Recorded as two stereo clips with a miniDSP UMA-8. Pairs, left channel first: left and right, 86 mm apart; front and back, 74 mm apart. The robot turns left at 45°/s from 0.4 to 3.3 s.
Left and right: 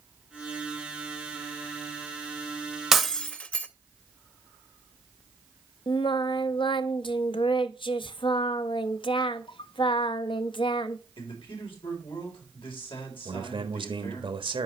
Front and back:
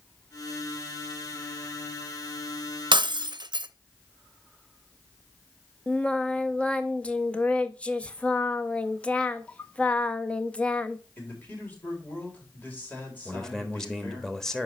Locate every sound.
2.9 s breaking glass: straight behind, 0.5 m; by 3.7 s 165° left, 0.5 m
5.9 s singing: 75° left, 0.5 m
11.2 s a man speaking: 65° left, 3.5 m
13.2 s a man speaking: 85° right, 1.3 m